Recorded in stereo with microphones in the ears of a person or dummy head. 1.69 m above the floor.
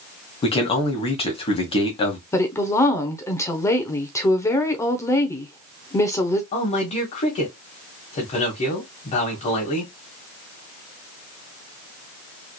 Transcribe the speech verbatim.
We can only reach it through the gate of... But it belonged, until lately, to a very old lady, Miss Elizabeth... Oh, my dear Cricket, said Pinocchio, bowing politely.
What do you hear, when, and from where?
0.4 s a man speaking: 30° left (ahead or behind), 1.4 m
2.3 s a woman speaking: 10° left (ahead or behind), 0.8 m
6.5 s a man speaking: 35° left (ahead or behind), 1.5 m